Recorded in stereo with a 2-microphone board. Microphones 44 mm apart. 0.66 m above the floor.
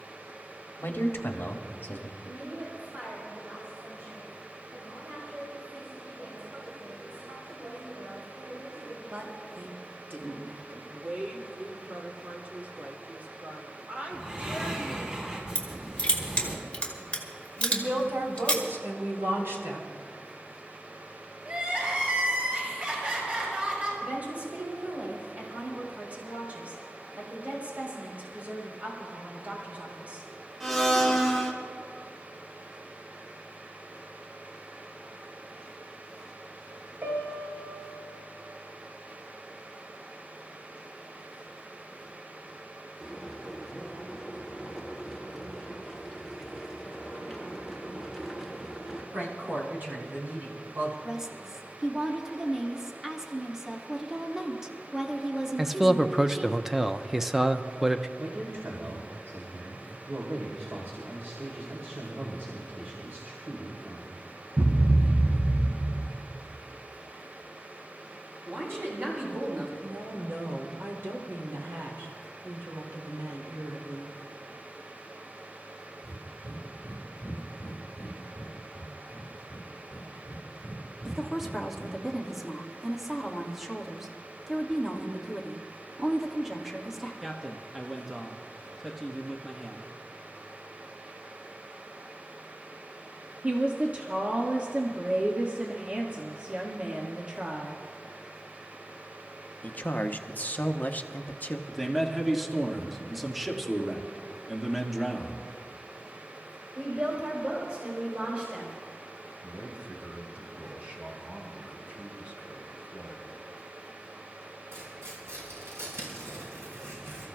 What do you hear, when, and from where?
0.8 s a man speaking: 55° left (ahead or behind), 1.5 m
2.2 s a woman speaking: 70° right (ahead or behind), 3 m
9.1 s a woman speaking: 55° right (ahead or behind), 3.5 m
10.9 s a woman speaking: 35° right (ahead or behind), 2 m
14.1 s breathing: 30° right (ahead or behind), 4 m
15.6 s crushing: 30° left (ahead or behind), 2 m
17.6 s a woman speaking: 65° right (ahead or behind), 3 m
21.4 s crying: 40° right (ahead or behind), 5.5 m
24.0 s a woman speaking: 35° right (ahead or behind), 3.5 m
30.6 s a blender: 5° left (ahead or behind), 2 m
37.0 s a piano: 60° right (ahead or behind), 3 m
43.0 s boiling: centre (ahead or behind), 1.7 m
49.1 s a woman speaking: 40° right (ahead or behind), 6.5 m
51.0 s a woman speaking: 10° right (ahead or behind), 1.6 m
55.6 s a man speaking: 5° right (ahead or behind), 0.5 m
58.2 s a man speaking: 60° right (ahead or behind), 2.5 m
64.6 s a thud: 80° right, 2 m
68.5 s a man speaking: 60° right (ahead or behind), 4.5 m
69.8 s a woman speaking: 60° right (ahead or behind), 2.5 m
76.0 s breathing: 40° left (ahead or behind), 1.8 m
81.0 s a woman speaking: 5° right (ahead or behind), 1.3 m
87.2 s a man speaking: 5° right (ahead or behind), 0.9 m
93.4 s a woman speaking: 35° right (ahead or behind), 1.2 m
99.6 s a man speaking: 40° left (ahead or behind), 0.8 m
101.7 s a man speaking: centre (ahead or behind), 1.3 m
106.8 s a woman speaking: 35° right (ahead or behind), 3.5 m
109.4 s a man speaking: 30° right (ahead or behind), 3.5 m
114.7 s tearing paper: 80° right, 5 m